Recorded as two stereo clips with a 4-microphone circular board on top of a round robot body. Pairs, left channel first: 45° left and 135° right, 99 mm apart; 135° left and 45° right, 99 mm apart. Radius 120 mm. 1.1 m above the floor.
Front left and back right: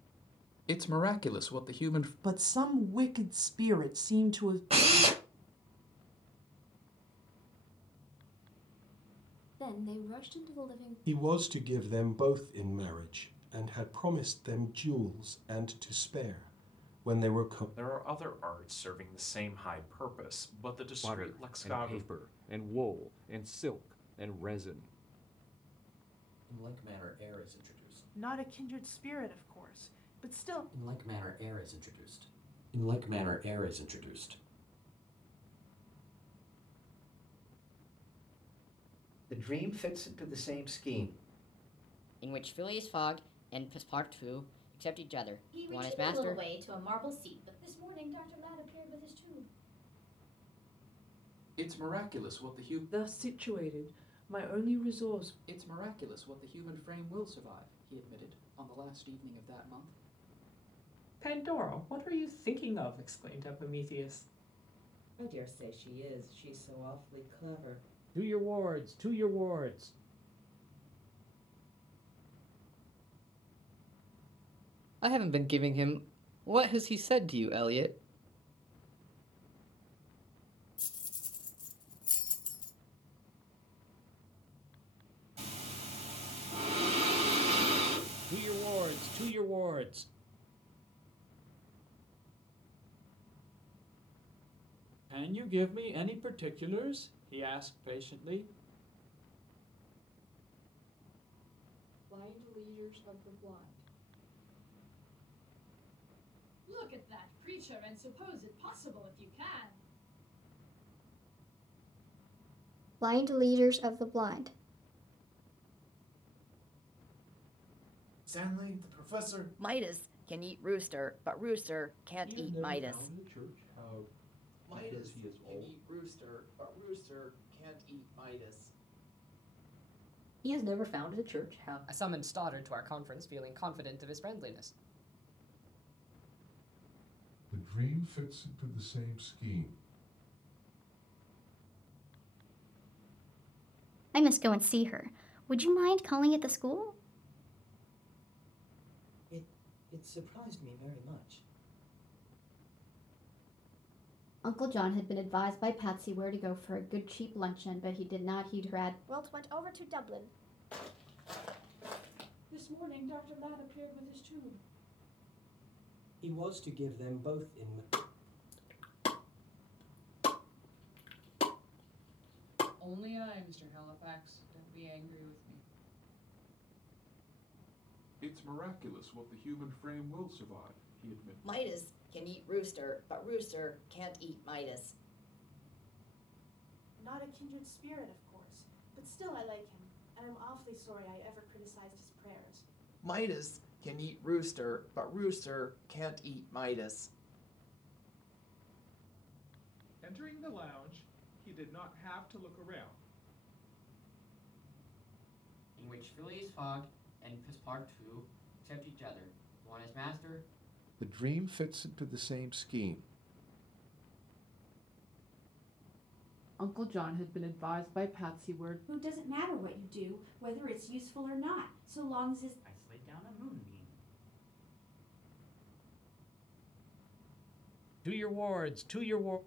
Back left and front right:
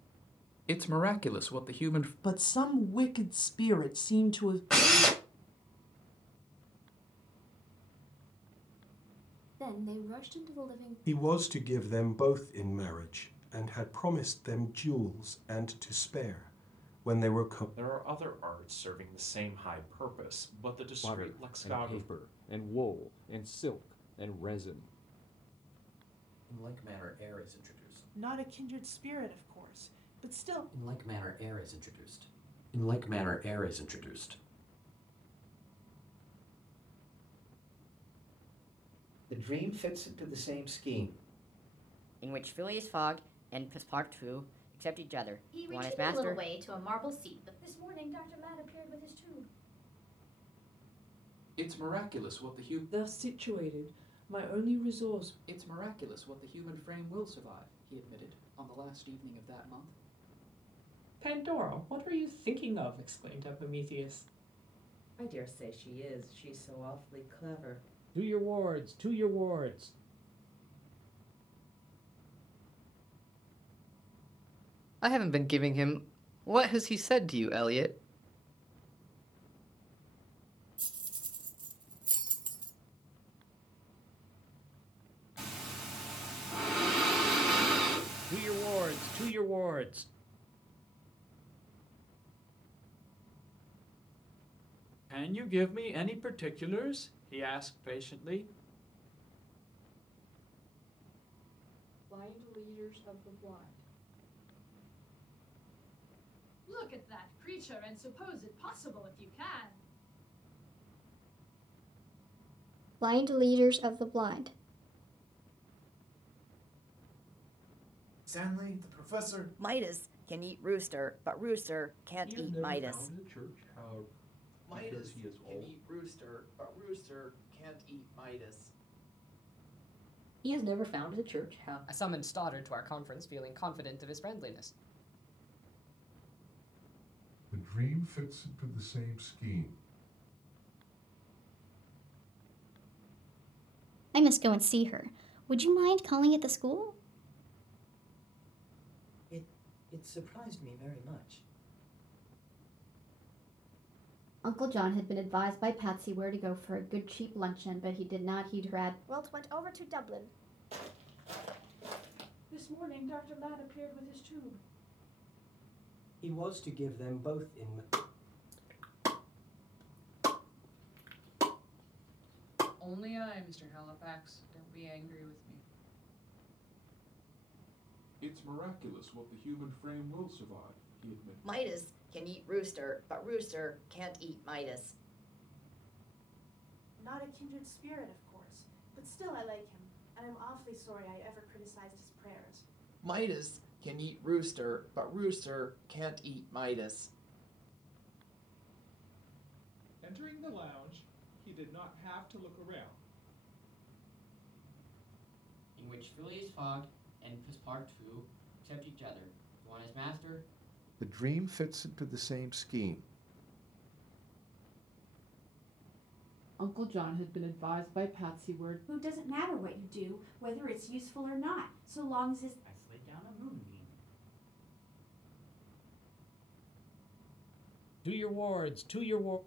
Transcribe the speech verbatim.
It's miraculous what the human... But some wicked spirit seemed to have... Then they rushed into the living... He was to give them both in marriage, and had promised them jewels and to spare, when they were... Co there are other arts serving the same high purpose, but the discreet lexicon... and paper, and wool, and silk, and resin. In like manner, air is introduced. Not a kindred spirit, of course, but still... In like manner, air is introduced. In like manner, air is introduced. The dream fits into the same scheme. In which Phileas Fogg and Passepartout accept each other. He One retreated master. a little way to a marble seat, but this morning Doctor Ladd appeared with his tube. It's miraculous what the human... Thus situated, my only resource... It's miraculous what the human frame will survive, he admitted, on the last evening of that month. Pandora, what are you thinking of? Exclaimed Epimetheus. I dare say she is. She's so awfully clever. To your wards, to your wards. I haven't been giving him... What has he said to you, Elliot? To your wards, to your wards. Can you give me any particulars? He asked patiently. Blind leaders of the blind. Look at that creature and suppose it possible if you can. Blind leaders of the blind. Stanley, the professor. Midas can eat Rooster, but Rooster can't eat Midas. Midas can eat Rooster, but Rooster can't eat Midas. He has never founded a church. How? I summoned Stoddard to our conference, feeling confident of his friendliness. The dream fits into the same scheme. I must go and see her. Would you mind calling at the school? It, it surprised me very much. Uncle John had been advised by Patsy where to go for a good cheap luncheon, but he did not heed her ad. Walt went over to Dublin. This morning, Doctor Ladd appeared with his tube. He was to give them both in... Only I, Mister Halifax. Don't be angry with me. It's miraculous what the human frame will survive, he admitted. Midas can eat Rooster, but Rooster can't eat Midas. Not a kindred spirit, of course, but still I like him, and I'm awfully sorry I ever criticized his prayers. Midas can eat Rooster, but Rooster can't eat Midas. Entering the lounge, he did not have to look around. In which Phileas Fogg and Passepartout accept each other, one as master. The dream fits into the same scheme. Uncle John had been advised by Patsy where... Who doesn't matter what you do, whether it's useful or not, so long as it's... I slid down a moonbeam. To your wards, to your wards.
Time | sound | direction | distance
0.7 | a woman speaking | 70° left | 1.0 m
2.2 | a woman speaking | straight behind | 0.9 m
4.7 | a drill | 140° right | 5.5 m
9.6 | a woman speaking | 10° left | 1.6 m
11.1 | a man speaking | 160° right | 1.4 m
17.8 | a man speaking | 45° right | 1.9 m
21.0 | a man speaking | 145° left | 0.5 m
26.5 | a man speaking | 110° right | 5 m
28.1 | a woman speaking | 30° right | 1.1 m
30.7 | a man speaking | 95° right | 4.5 m
32.7 | a man speaking | 145° right | 3 m
39.3 | a man speaking | 35° right | 3 m
42.2 | a man speaking | 20° left | 0.8 m
45.5 | a woman speaking | 125° right | 2.5 m
47.6 | a woman speaking | 115° right | 5.5 m
51.6 | a woman speaking | 85° right | 3.5 m
52.9 | a woman speaking | 60° right | 2 m
55.5 | a woman speaking | 90° right | 2.5 m
61.2 | a woman speaking | 10° right | 2.5 m
65.2 | a woman speaking | 140° right | 4.5 m
68.2 | a man speaking | 80° right | 0.6 m
75.0 | a man speaking | 130° right | 0.6 m
80.8 | keys jangling | straight ahead | 1.0 m
85.4 | breathing | 130° right | 5 m
88.3 | a man speaking | 120° right | 0.9 m
95.1 | a man speaking | 140° right | 1.3 m
102.1 | a woman speaking | 110° right | 4.5 m
106.7 | a woman speaking | 140° right | 4 m
113.0 | a woman speaking | 85° right | 0.8 m
118.3 | a man speaking | 100° right | 3.5 m
119.6 | a woman speaking | 80° right | 0.5 m
122.2 | a man speaking | 135° right | 4.5 m
124.7 | a woman speaking | 130° right | 5 m
130.4 | a man speaking | 80° right | 2.5 m
131.9 | a man speaking | straight behind | 1.0 m
137.5 | a man speaking | 105° right | 6 m
144.1 | a woman speaking | 60° right | 0.6 m
149.3 | a man speaking | 140° right | 5 m
154.4 | a woman speaking | straight ahead | 1.1 m
159.1 | a woman speaking | 95° right | 0.9 m
160.7 | footsteps | 30° right | 2 m
162.5 | a woman speaking | 120° right | 3.5 m
166.2 | a man speaking | 145° right | 3.5 m
167.9 | a pop | 15° left | 0.8 m
172.8 | a woman speaking | 135° right | 2.5 m
178.2 | a woman speaking | 75° right | 2 m
181.4 | a woman speaking | 35° left | 1.6 m
187.0 | a woman speaking | 105° right | 4 m
193.0 | a woman speaking | 10° right | 1.2 m
200.0 | a woman speaking | 30° right | 2.5 m
205.8 | a man speaking | 25° right | 3.5 m
211.0 | a man speaking | 95° right | 0.6 m
216.6 | a woman speaking | 55° right | 1.1 m
218.9 | a woman speaking | 105° right | 3 m
222.6 | a man speaking | 55° right | 3 m
228.1 | a man speaking | 125° left | 0.7 m